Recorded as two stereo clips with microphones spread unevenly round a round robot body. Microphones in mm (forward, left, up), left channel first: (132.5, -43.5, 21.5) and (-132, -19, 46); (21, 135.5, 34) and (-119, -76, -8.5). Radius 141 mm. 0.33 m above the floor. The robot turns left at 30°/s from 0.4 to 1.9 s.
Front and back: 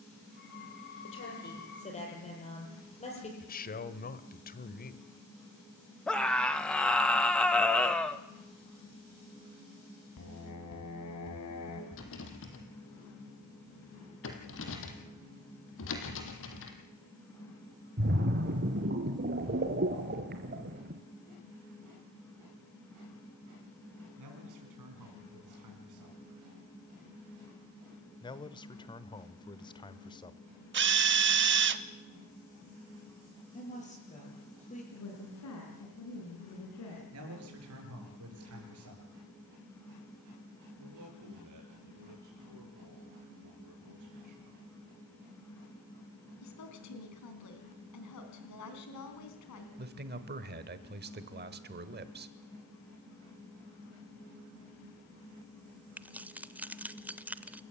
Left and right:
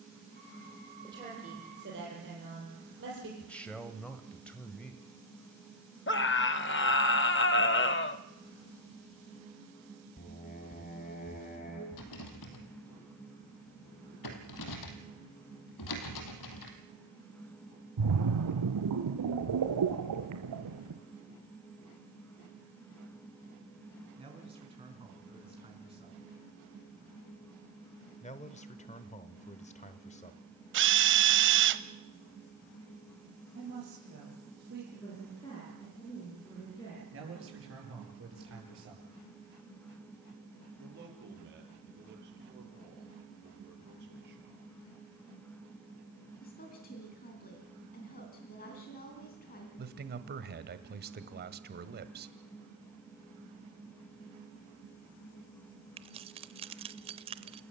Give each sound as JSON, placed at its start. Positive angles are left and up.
{"t": 1.0, "sound": "a woman speaking", "azimuth_deg": -45, "distance_m": 9.0}
{"t": 3.4, "sound": "a man speaking", "azimuth_deg": -35, "distance_m": 1.3}
{"t": 6.1, "sound": "a scream", "azimuth_deg": 70, "distance_m": 1.3}
{"t": 10.2, "sound": "singing", "azimuth_deg": -5, "distance_m": 3.0}
{"t": 11.9, "sound": "a rattle", "azimuth_deg": 40, "distance_m": 2.5}
{"t": 18.0, "sound": "a splash", "azimuth_deg": -130, "distance_m": 2.0}
{"t": 24.2, "sound": "a man speaking", "azimuth_deg": 170, "distance_m": 4.5}
{"t": 28.2, "sound": "a man speaking", "azimuth_deg": 15, "distance_m": 1.0}
{"t": 30.7, "sound": "a drill", "azimuth_deg": -140, "distance_m": 1.0}
{"t": 33.5, "sound": "a woman speaking", "azimuth_deg": -70, "distance_m": 8.0}
{"t": 34.9, "sound": "a woman speaking", "azimuth_deg": -20, "distance_m": 5.0}
{"t": 37.1, "sound": "a man speaking", "azimuth_deg": -155, "distance_m": 8.0}
{"t": 40.8, "sound": "a man speaking", "azimuth_deg": -170, "distance_m": 6.0}
{"t": 46.4, "sound": "a woman speaking", "azimuth_deg": -5, "distance_m": 3.0}
{"t": 49.8, "sound": "a man speaking", "azimuth_deg": -140, "distance_m": 1.6}
{"t": 56.0, "sound": "keys jangling", "azimuth_deg": -95, "distance_m": 0.7}